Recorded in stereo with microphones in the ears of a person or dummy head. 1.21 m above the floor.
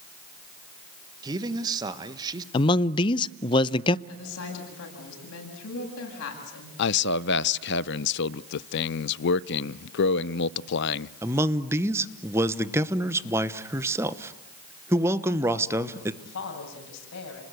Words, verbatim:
Heaving a sigh, she... Among these was the gap. At the sight of Freckles, the men threw up their hats. And... I saw vast caverns filled with the things, working, growing, multiplying. Among these was the governor's wife herself, who welcomed Rostov... It...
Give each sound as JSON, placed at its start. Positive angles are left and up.
{"t": 1.2, "sound": "a man speaking", "side_deg": -20, "distance_m": 1.4}
{"t": 2.5, "sound": "a man speaking", "side_deg": 25, "distance_m": 0.5}
{"t": 4.1, "sound": "a woman speaking", "side_deg": 75, "distance_m": 8.5}
{"t": 6.8, "sound": "a man speaking", "side_deg": 55, "distance_m": 0.5}
{"t": 11.2, "sound": "a man speaking", "side_deg": -15, "distance_m": 1.0}
{"t": 16.2, "sound": "a woman speaking", "side_deg": 70, "distance_m": 8.5}